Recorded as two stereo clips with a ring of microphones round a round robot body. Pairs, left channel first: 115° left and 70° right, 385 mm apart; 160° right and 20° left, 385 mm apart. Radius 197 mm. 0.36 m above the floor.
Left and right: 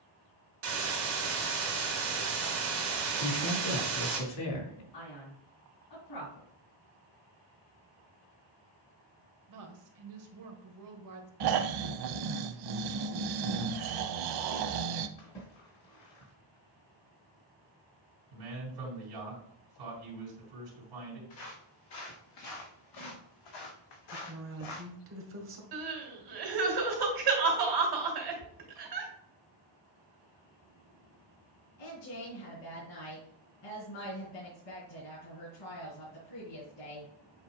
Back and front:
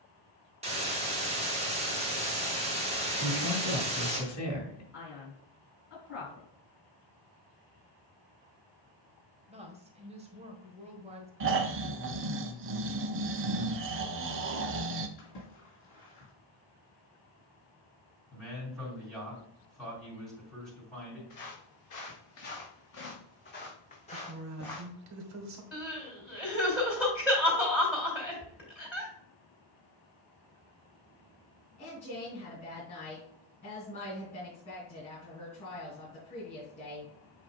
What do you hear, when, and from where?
0.6 s a hiss: 40° right, 1.9 m
3.2 s a man speaking: 155° left, 3 m
4.9 s a man speaking: 150° left, 3.5 m
9.5 s a woman speaking: 50° right, 1.5 m
11.4 s snoring: 35° right, 0.6 m
15.2 s a splash: 145° left, 3 m
18.3 s a man speaking: 70° right, 3 m
21.3 s footsteps: 165° left, 3 m; by 24.9 s 115° left, 1.7 m
24.1 s a woman speaking: 15° right, 1.8 m
25.7 s crying: 65° right, 3 m
31.8 s a woman speaking: 130° left, 3.5 m